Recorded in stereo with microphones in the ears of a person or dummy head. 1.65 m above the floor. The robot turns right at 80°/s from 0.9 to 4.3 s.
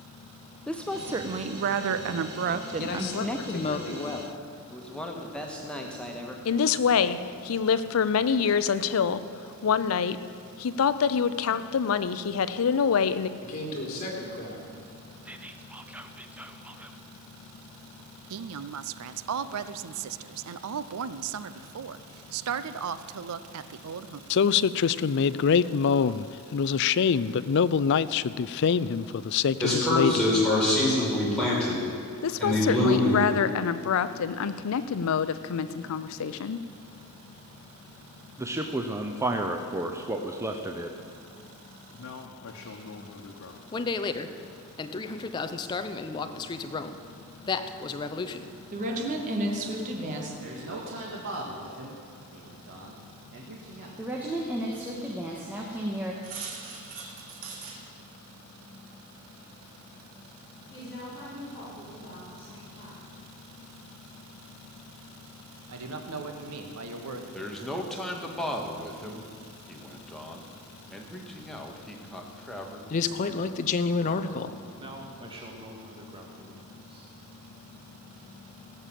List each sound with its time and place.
0.7 s a woman speaking: 175° left, 0.7 m; by 3.8 s 45° left, 0.7 m
2.8 s a man speaking: 55° left, 1.3 m; by 6.3 s 175° left, 1.3 m
6.5 s a woman speaking: 80° left, 0.6 m
13.4 s a man speaking: 45° left (ahead or behind), 3.5 m
15.2 s whispering: 10° right (ahead or behind), 0.6 m
18.3 s a woman speaking: 80° right, 0.6 m
24.3 s a man speaking: 60° left (ahead or behind), 0.5 m
29.6 s a man speaking: 10° left (ahead or behind), 5.5 m
32.2 s a woman speaking: 75° left (ahead or behind), 0.6 m
38.4 s a man speaking: 10° right (ahead or behind), 0.7 m
41.9 s a man speaking: 75° left (ahead or behind), 1.1 m
43.7 s a man speaking: 25° left (ahead or behind), 0.7 m
48.7 s a woman speaking: 40° right (ahead or behind), 2 m
50.4 s a man speaking: 65° right (ahead or behind), 1.8 m
54.0 s a woman speaking: 5° right (ahead or behind), 1.2 m
56.2 s cutlery clinking: 40° right (ahead or behind), 2 m
60.7 s a woman speaking: 15° left (ahead or behind), 6 m
65.7 s a man speaking: 75° right (ahead or behind), 1.5 m
67.3 s a man speaking: 5° left (ahead or behind), 1.6 m
72.9 s a man speaking: 45° left (ahead or behind), 0.7 m
74.7 s a man speaking: 25° right (ahead or behind), 1.7 m